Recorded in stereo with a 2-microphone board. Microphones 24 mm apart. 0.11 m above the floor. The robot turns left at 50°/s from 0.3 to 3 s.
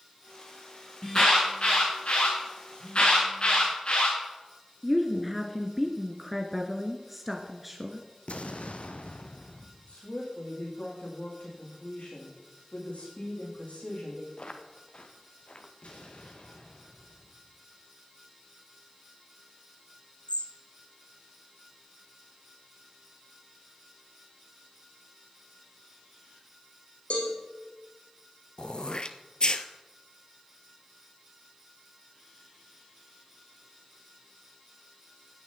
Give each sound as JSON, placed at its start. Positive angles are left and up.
{"t": 1.0, "sound": "an alarm", "side_deg": 35, "distance_m": 8.0}
{"t": 4.8, "sound": "a woman speaking", "side_deg": -5, "distance_m": 1.4}
{"t": 8.3, "sound": "an explosion", "side_deg": 75, "distance_m": 1.1}
{"t": 9.9, "sound": "a woman speaking", "side_deg": 80, "distance_m": 7.5}
{"t": 14.4, "sound": "footsteps", "side_deg": 65, "distance_m": 2.0}
{"t": 15.8, "sound": "an explosion", "side_deg": 75, "distance_m": 7.0}
{"t": 20.3, "sound": "a bird", "side_deg": 80, "distance_m": 1.1}
{"t": 27.1, "sound": "a cowbell", "side_deg": 65, "distance_m": 5.0}
{"t": 28.6, "sound": "throat clearing", "side_deg": 45, "distance_m": 1.0}